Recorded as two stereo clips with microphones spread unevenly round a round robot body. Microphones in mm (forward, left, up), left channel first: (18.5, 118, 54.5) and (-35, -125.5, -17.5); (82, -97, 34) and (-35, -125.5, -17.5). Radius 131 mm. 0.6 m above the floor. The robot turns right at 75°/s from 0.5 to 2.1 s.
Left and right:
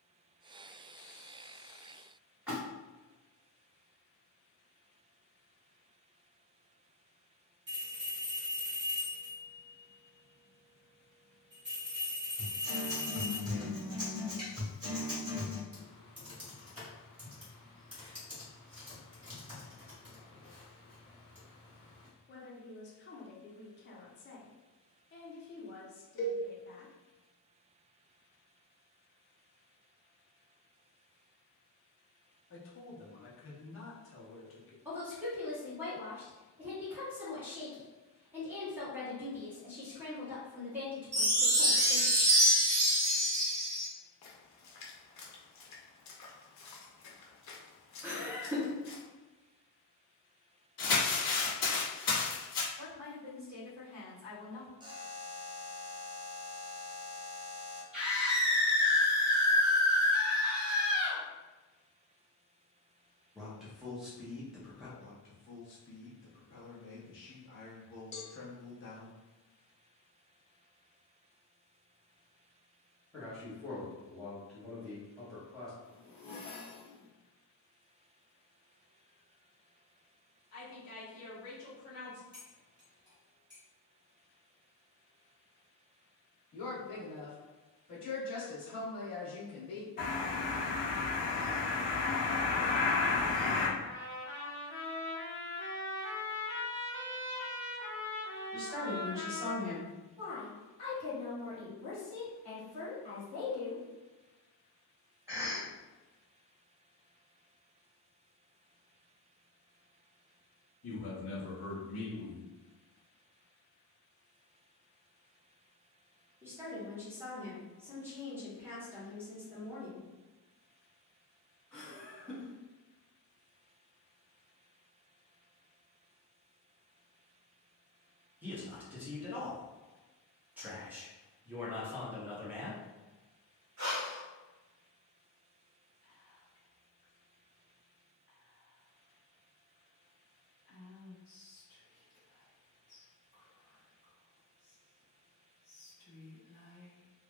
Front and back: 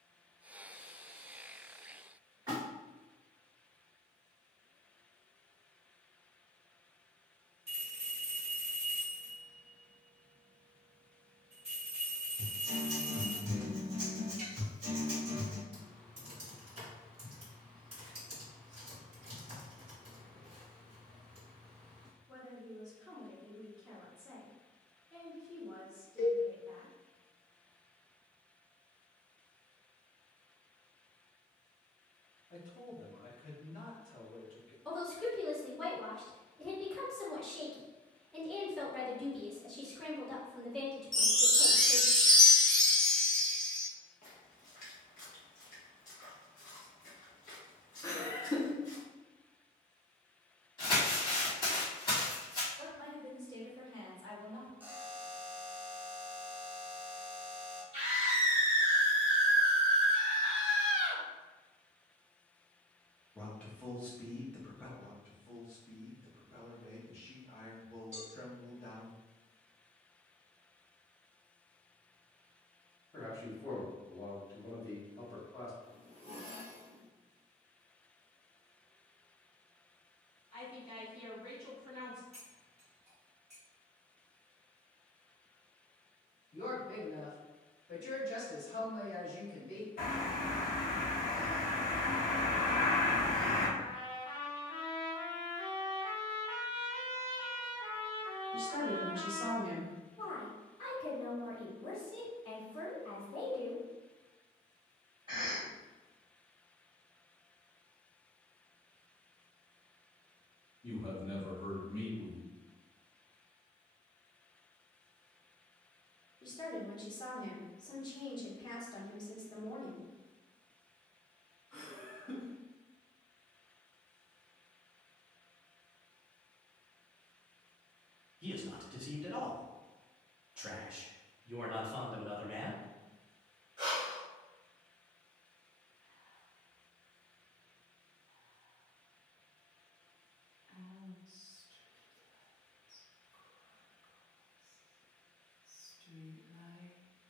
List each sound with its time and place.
2.5 s a splash: 175° right, 2.0 m
7.7 s a bell: 145° right, 1.2 m
12.4 s a guitar: 170° right, 1.6 m
15.7 s typing on a keyboard: straight behind, 1.7 m
22.3 s a woman speaking: 130° left, 0.8 m
26.2 s a cowbell: 35° left, 0.9 m
32.5 s a man speaking: 40° left, 0.9 m
34.9 s a woman speaking: 125° right, 1.3 m
41.1 s a chime: 45° right, 0.5 m
44.2 s a splash: 50° left, 0.6 m
48.0 s laughter: 75° right, 0.6 m
50.8 s crumpling: 90° left, 1.5 m
52.8 s a woman speaking: 135° right, 1.6 m
54.8 s a buzzer: 140° right, 0.5 m
57.9 s a scream: straight behind, 1.8 m
63.4 s a man speaking: 125° right, 0.6 m
65.0 s a man speaking: 45° left, 0.8 m
68.1 s a cowbell: 140° left, 0.6 m
73.1 s a man speaking: 65° right, 1.0 m
75.8 s a zipper: 160° left, 1.5 m
80.5 s a woman speaking: 50° left, 1.1 m
82.3 s cutlery clinking: 170° right, 1.3 m
86.5 s a woman speaking: 10° left, 1.4 m
90.0 s a bird: 15° left, 0.5 m
93.8 s a trumpet: 45° right, 1.2 m
98.5 s a woman speaking: 145° right, 1.6 m
100.2 s a woman speaking: 65° left, 1.6 m
105.3 s a cough: 170° right, 1.7 m
110.8 s a man speaking: 90° left, 0.9 m
116.4 s a woman speaking: 55° right, 1.0 m
121.7 s laughter: 150° right, 1.0 m
128.4 s a man speaking: 150° right, 0.9 m
133.8 s breathing: 115° right, 1.3 m
136.0 s whispering: 120° left, 1.3 m
141.2 s whispering: 70° left, 1.7 m